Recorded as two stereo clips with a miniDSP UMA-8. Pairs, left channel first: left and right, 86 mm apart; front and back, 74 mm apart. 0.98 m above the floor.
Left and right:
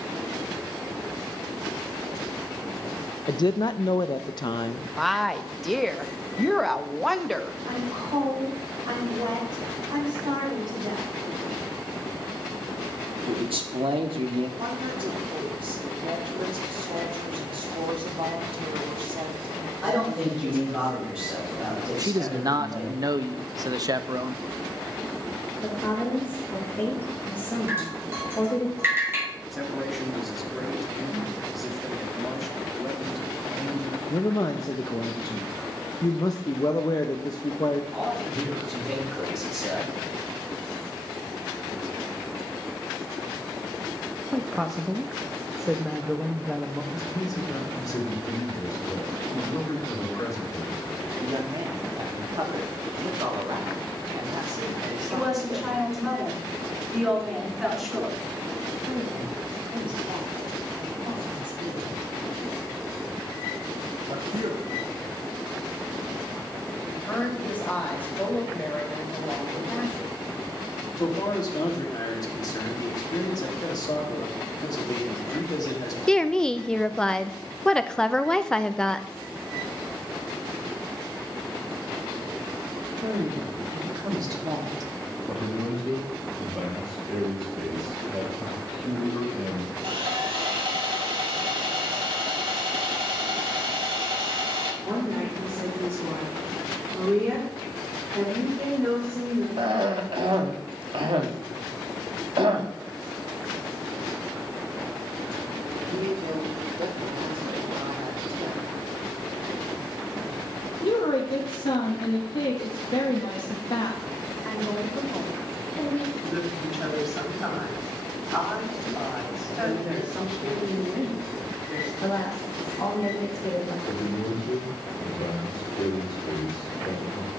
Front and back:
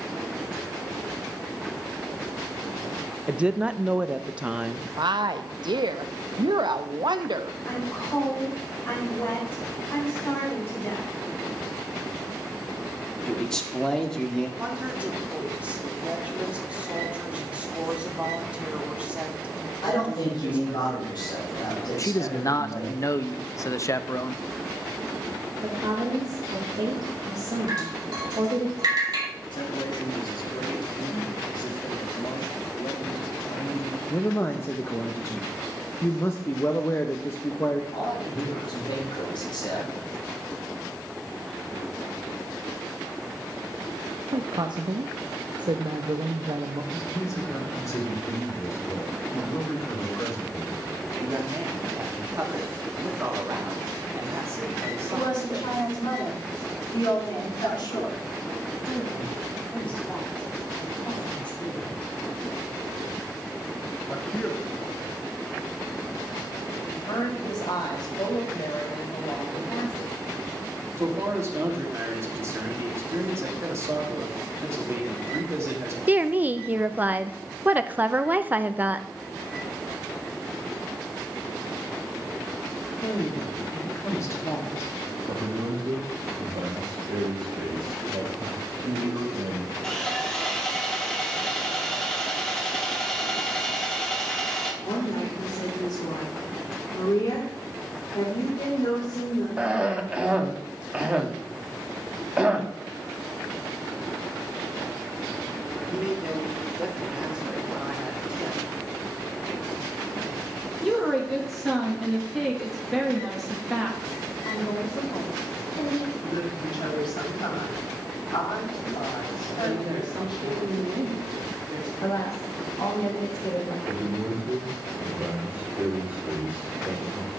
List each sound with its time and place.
3.3 s a woman speaking: 110° left, 0.5 m
5.0 s a woman speaking: straight behind, 0.8 m
7.7 s a woman speaking: 60° right, 7.5 m
13.3 s a man speaking: 80° right, 1.7 m
14.6 s a woman speaking: 105° right, 2 m
19.8 s a man speaking: 10° right, 5.5 m
22.0 s a man speaking: 45° right, 0.6 m
25.6 s a woman speaking: 155° left, 4 m
27.7 s dripping: 150° right, 4 m
29.5 s a man speaking: straight ahead, 2.5 m
34.1 s a man speaking: 55° left, 0.8 m
37.9 s a man speaking: 5° right, 6.5 m
44.3 s a woman speaking: 175° right, 0.8 m
46.9 s a man speaking: 45° left, 3.5 m
51.2 s a man speaking: 130° right, 2.5 m
55.1 s a woman speaking: 5° right, 7.5 m
58.8 s a woman speaking: 70° right, 7.5 m
64.1 s a man speaking: 75° right, 1.8 m
66.8 s a woman speaking: 20° left, 4 m
71.0 s a man speaking: 130° left, 2.5 m
76.1 s a woman speaking: 160° left, 0.6 m
83.0 s a woman speaking: 45° right, 2.5 m
85.3 s a man speaking: 170° right, 4 m
89.8 s sawing: 80° right, 2.5 m
94.8 s a woman speaking: 25° right, 4 m
99.6 s a cough: 105° right, 1.9 m
105.9 s a man speaking: 105° right, 3 m
110.8 s a woman speaking: 90° left, 1.6 m
114.5 s a woman speaking: 20° left, 2.5 m
116.2 s a woman speaking: 5° right, 7.5 m
119.6 s a woman speaking: 165° right, 2.0 m
122.0 s a woman speaking: 40° left, 3 m
123.9 s a man speaking: 115° left, 3 m